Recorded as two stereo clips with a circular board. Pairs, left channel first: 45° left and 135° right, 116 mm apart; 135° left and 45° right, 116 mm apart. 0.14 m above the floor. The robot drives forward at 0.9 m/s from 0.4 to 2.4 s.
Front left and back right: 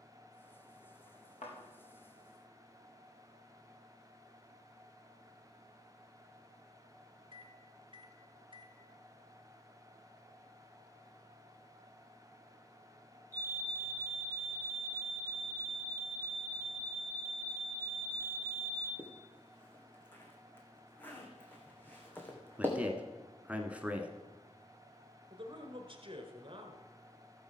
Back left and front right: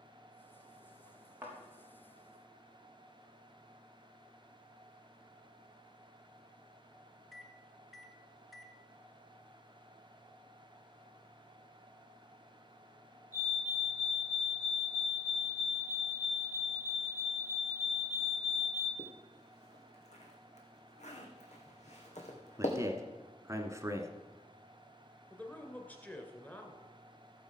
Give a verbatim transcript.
My dick, I'm free. The room looks cheerful now.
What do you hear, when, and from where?
1.4 s a thud: 25° left, 4 m
7.3 s a microwave: 135° right, 1.1 m
13.3 s a fire alarm: 105° left, 2 m
19.0 s a zipper: 120° left, 2 m
22.6 s a man speaking: 65° right, 1.1 m
25.3 s a man speaking: 155° right, 1.7 m